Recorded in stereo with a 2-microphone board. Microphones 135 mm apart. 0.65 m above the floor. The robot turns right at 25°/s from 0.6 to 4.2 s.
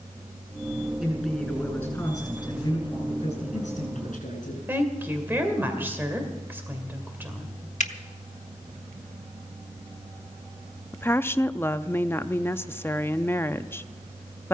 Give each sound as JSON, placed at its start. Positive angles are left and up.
{"t": 1.0, "sound": "a man speaking", "azimuth_deg": -10, "distance_m": 7.5}
{"t": 4.7, "sound": "a woman speaking", "side_deg": -15, "distance_m": 2.0}
{"t": 7.8, "sound": "a finger snap", "side_deg": 60, "distance_m": 0.9}
{"t": 10.9, "sound": "a woman speaking", "side_deg": 15, "distance_m": 0.5}